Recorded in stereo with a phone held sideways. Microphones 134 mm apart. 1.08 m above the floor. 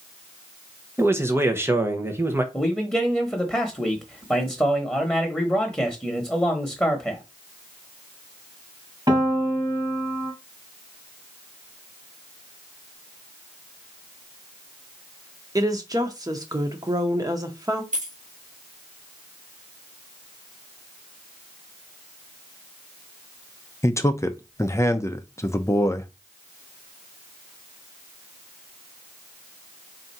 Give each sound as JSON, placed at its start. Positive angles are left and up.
{"t": 1.0, "sound": "a man speaking", "side_deg": -15, "distance_m": 0.9}
{"t": 2.5, "sound": "a man speaking", "side_deg": 10, "distance_m": 0.8}
{"t": 9.1, "sound": "a piano", "side_deg": -30, "distance_m": 2.0}
{"t": 15.6, "sound": "a woman speaking", "side_deg": -30, "distance_m": 0.7}
{"t": 17.9, "sound": "keys jangling", "side_deg": -70, "distance_m": 1.0}
{"t": 23.8, "sound": "a man speaking", "side_deg": 20, "distance_m": 0.5}